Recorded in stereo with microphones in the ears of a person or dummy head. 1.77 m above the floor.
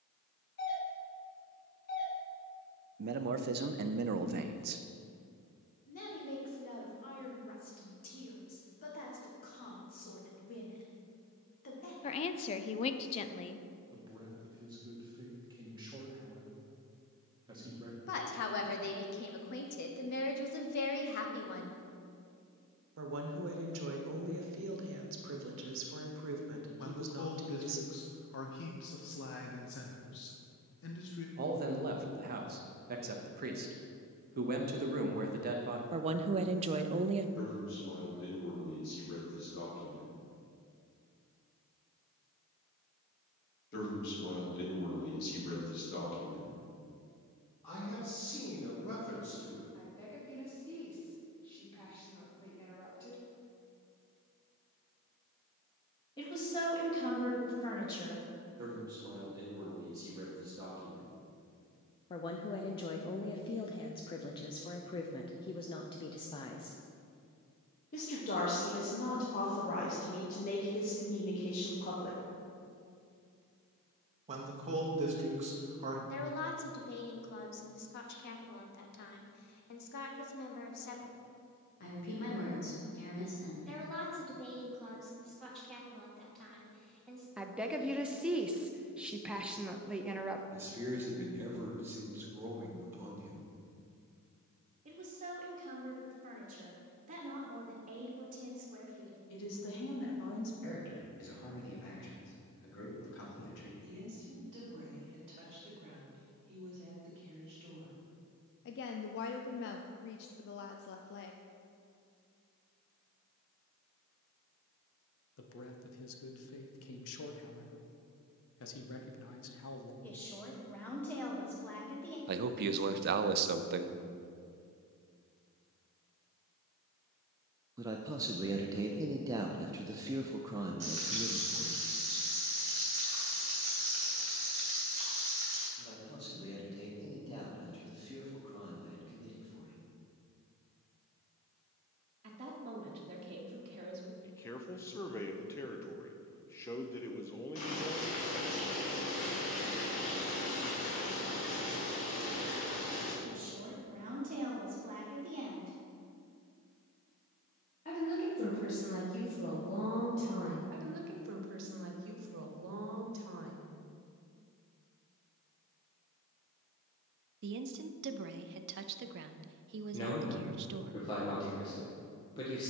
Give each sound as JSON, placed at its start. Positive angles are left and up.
{"t": 0.6, "sound": "a doorbell", "side_deg": 60, "distance_m": 3.0}
{"t": 3.0, "sound": "a man speaking", "side_deg": -55, "distance_m": 0.5}
{"t": 5.9, "sound": "a woman speaking", "side_deg": 45, "distance_m": 1.7}
{"t": 12.0, "sound": "a woman speaking", "side_deg": 35, "distance_m": 0.5}
{"t": 13.9, "sound": "a man speaking", "side_deg": -20, "distance_m": 1.8}
{"t": 18.1, "sound": "a woman speaking", "side_deg": 55, "distance_m": 1.0}
{"t": 23.0, "sound": "a woman speaking", "side_deg": -75, "distance_m": 1.2}
{"t": 26.8, "sound": "a man speaking", "side_deg": 65, "distance_m": 0.8}
{"t": 31.4, "sound": "a man speaking", "side_deg": -45, "distance_m": 0.8}
{"t": 35.9, "sound": "a woman speaking", "side_deg": -35, "distance_m": 0.5}
{"t": 37.4, "sound": "a man speaking", "side_deg": 85, "distance_m": 2.0}
{"t": 43.7, "sound": "a man speaking", "side_deg": 55, "distance_m": 3.0}
{"t": 47.6, "sound": "a man speaking", "side_deg": 35, "distance_m": 2.5}
{"t": 49.7, "sound": "a woman speaking", "side_deg": 20, "distance_m": 3.0}
{"t": 56.2, "sound": "a woman speaking", "side_deg": 25, "distance_m": 2.5}
{"t": 58.6, "sound": "a man speaking", "side_deg": -20, "distance_m": 1.7}
{"t": 62.1, "sound": "a woman speaking", "side_deg": 25, "distance_m": 0.5}
{"t": 67.9, "sound": "a woman speaking", "side_deg": 45, "distance_m": 1.1}
{"t": 74.3, "sound": "a man speaking", "side_deg": -30, "distance_m": 1.2}
{"t": 76.1, "sound": "a woman speaking", "side_deg": 60, "distance_m": 1.2}
{"t": 81.8, "sound": "a woman speaking", "side_deg": 55, "distance_m": 2.5}
{"t": 83.7, "sound": "a woman speaking", "side_deg": 5, "distance_m": 1.5}
{"t": 87.4, "sound": "a woman speaking", "side_deg": -5, "distance_m": 0.7}
{"t": 90.5, "sound": "a man speaking", "side_deg": -10, "distance_m": 1.7}
{"t": 94.8, "sound": "a woman speaking", "side_deg": -40, "distance_m": 1.7}
{"t": 99.3, "sound": "a woman speaking", "side_deg": 75, "distance_m": 2.0}
{"t": 100.6, "sound": "a man speaking", "side_deg": 70, "distance_m": 2.5}
{"t": 103.8, "sound": "a woman speaking", "side_deg": -35, "distance_m": 2.5}
{"t": 108.7, "sound": "a woman speaking", "side_deg": 60, "distance_m": 0.5}
{"t": 115.4, "sound": "a man speaking", "side_deg": 80, "distance_m": 1.0}
{"t": 120.0, "sound": "a woman speaking", "side_deg": 10, "distance_m": 1.4}
{"t": 122.3, "sound": "a man speaking", "side_deg": -55, "distance_m": 0.5}
{"t": 127.8, "sound": "a man speaking", "side_deg": -20, "distance_m": 0.5}
{"t": 130.8, "sound": "frying", "side_deg": -35, "distance_m": 2.5}
{"t": 135.8, "sound": "a man speaking", "side_deg": 30, "distance_m": 2.0}
{"t": 142.2, "sound": "a woman speaking", "side_deg": -35, "distance_m": 1.1}
{"t": 144.2, "sound": "a man speaking", "side_deg": 15, "distance_m": 0.8}
{"t": 147.6, "sound": "boiling", "side_deg": 40, "distance_m": 1.6}
{"t": 153.2, "sound": "a woman speaking", "side_deg": -40, "distance_m": 1.6}
{"t": 157.8, "sound": "a woman speaking", "side_deg": 40, "distance_m": 1.8}
{"t": 160.7, "sound": "a woman speaking", "side_deg": -70, "distance_m": 1.2}
{"t": 167.4, "sound": "a woman speaking", "side_deg": -60, "distance_m": 0.5}
{"t": 169.9, "sound": "a man speaking", "side_deg": 25, "distance_m": 1.3}